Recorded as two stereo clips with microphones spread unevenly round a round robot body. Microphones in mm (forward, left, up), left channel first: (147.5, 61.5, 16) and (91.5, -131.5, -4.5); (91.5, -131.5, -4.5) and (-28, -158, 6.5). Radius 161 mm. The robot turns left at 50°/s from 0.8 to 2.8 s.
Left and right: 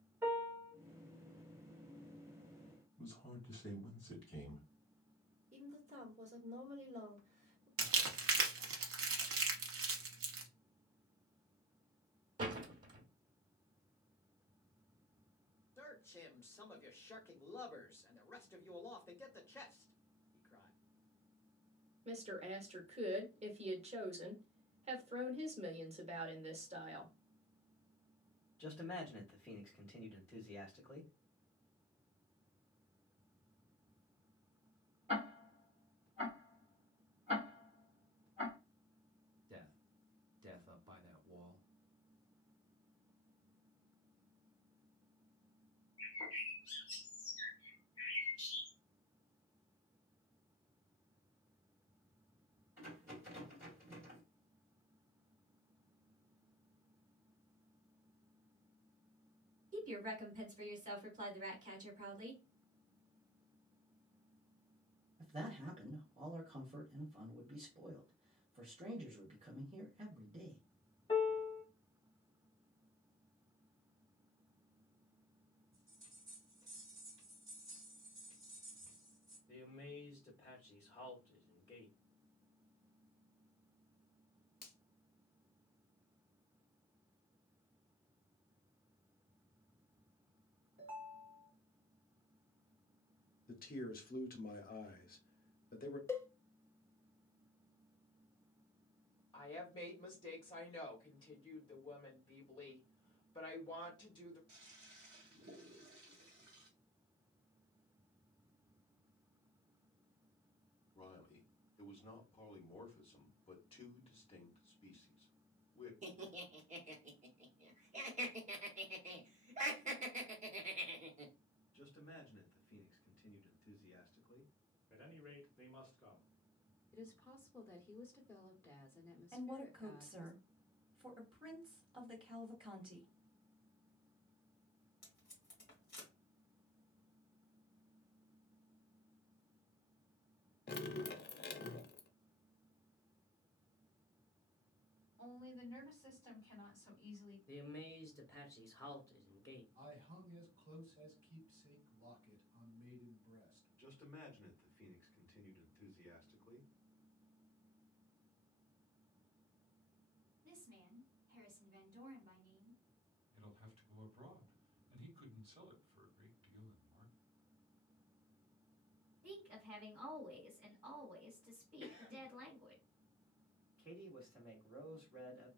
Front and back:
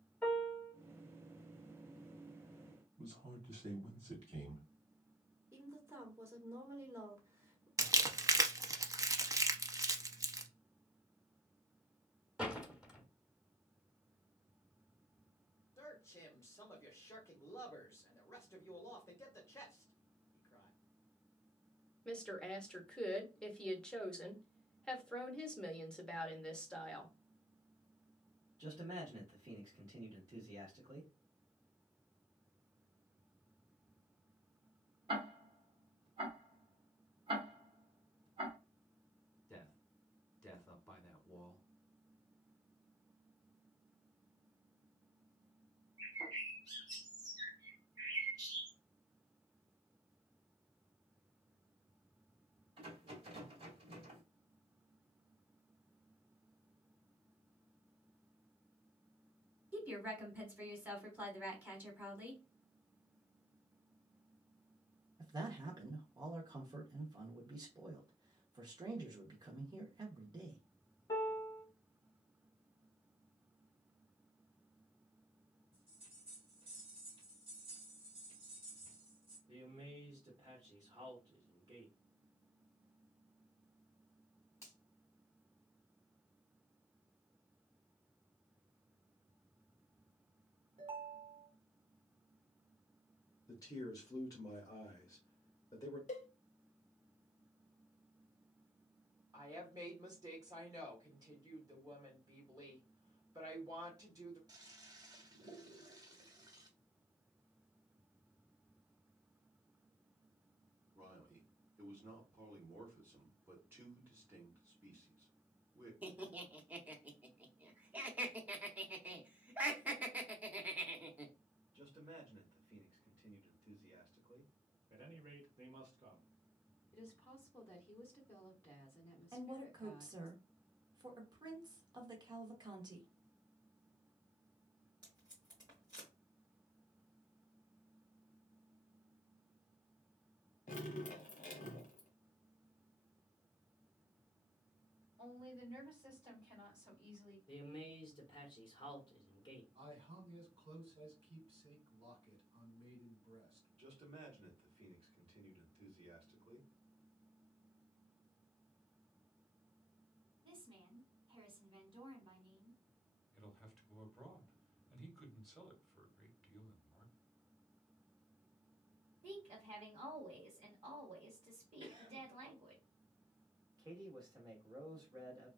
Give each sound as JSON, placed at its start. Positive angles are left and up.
{"t": 0.2, "sound": "a piano", "azimuth_deg": -45, "distance_m": 1.7}
{"t": 3.0, "sound": "a man speaking", "azimuth_deg": 145, "distance_m": 1.4}
{"t": 5.5, "sound": "a woman speaking", "azimuth_deg": -105, "distance_m": 1.4}
{"t": 7.8, "sound": "crumpling", "azimuth_deg": -100, "distance_m": 0.7}
{"t": 12.4, "sound": "a door slam", "azimuth_deg": -85, "distance_m": 1.3}
{"t": 15.8, "sound": "a man speaking", "azimuth_deg": 0, "distance_m": 1.1}
{"t": 22.1, "sound": "a woman speaking", "azimuth_deg": -65, "distance_m": 1.0}
{"t": 28.6, "sound": "a man speaking", "azimuth_deg": 155, "distance_m": 1.1}
{"t": 35.1, "sound": "ticking", "azimuth_deg": -145, "distance_m": 1.2}
{"t": 39.5, "sound": "a man speaking", "azimuth_deg": -60, "distance_m": 1.6}
{"t": 46.0, "sound": "a bird", "azimuth_deg": 135, "distance_m": 0.9}
{"t": 52.8, "sound": "a rattle", "azimuth_deg": -175, "distance_m": 1.6}
{"t": 59.7, "sound": "a woman speaking", "azimuth_deg": -95, "distance_m": 1.6}
{"t": 65.2, "sound": "a man speaking", "azimuth_deg": -130, "distance_m": 0.9}
{"t": 71.1, "sound": "a piano", "azimuth_deg": 20, "distance_m": 0.8}
{"t": 75.7, "sound": "a bell", "azimuth_deg": -170, "distance_m": 1.6}
{"t": 79.5, "sound": "a man speaking", "azimuth_deg": 145, "distance_m": 0.9}
{"t": 84.6, "sound": "a finger snap", "azimuth_deg": 65, "distance_m": 1.1}
{"t": 90.8, "sound": "a ringtone", "azimuth_deg": -140, "distance_m": 1.6}
{"t": 93.5, "sound": "a man speaking", "azimuth_deg": 55, "distance_m": 0.9}
{"t": 96.1, "sound": "a cowbell", "azimuth_deg": -5, "distance_m": 0.7}
{"t": 99.3, "sound": "a woman speaking", "azimuth_deg": 135, "distance_m": 1.0}
{"t": 104.5, "sound": "a toilet flushing", "azimuth_deg": -110, "distance_m": 1.4}
{"t": 111.0, "sound": "a man speaking", "azimuth_deg": 125, "distance_m": 0.8}
{"t": 116.0, "sound": "laughter", "azimuth_deg": -90, "distance_m": 1.1}
{"t": 121.7, "sound": "a man speaking", "azimuth_deg": 115, "distance_m": 1.0}
{"t": 124.9, "sound": "a man speaking", "azimuth_deg": 160, "distance_m": 0.8}
{"t": 126.9, "sound": "a woman speaking", "azimuth_deg": 0, "distance_m": 1.0}
{"t": 129.3, "sound": "a woman speaking", "azimuth_deg": -140, "distance_m": 1.0}
{"t": 135.0, "sound": "tape being pulled", "azimuth_deg": 125, "distance_m": 0.9}
{"t": 140.7, "sound": "dripping", "azimuth_deg": 30, "distance_m": 0.7}
{"t": 145.2, "sound": "a woman speaking", "azimuth_deg": 145, "distance_m": 1.6}
{"t": 147.5, "sound": "a man speaking", "azimuth_deg": 5, "distance_m": 1.5}
{"t": 149.8, "sound": "a man speaking", "azimuth_deg": -150, "distance_m": 2.0}
{"t": 153.8, "sound": "a man speaking", "azimuth_deg": 155, "distance_m": 1.1}
{"t": 160.4, "sound": "a woman speaking", "azimuth_deg": -135, "distance_m": 1.8}
{"t": 163.3, "sound": "a man speaking", "azimuth_deg": -70, "distance_m": 1.6}
{"t": 169.2, "sound": "a woman speaking", "azimuth_deg": -155, "distance_m": 1.1}
{"t": 171.8, "sound": "a cough", "azimuth_deg": -140, "distance_m": 1.4}
{"t": 173.8, "sound": "a man speaking", "azimuth_deg": -165, "distance_m": 1.4}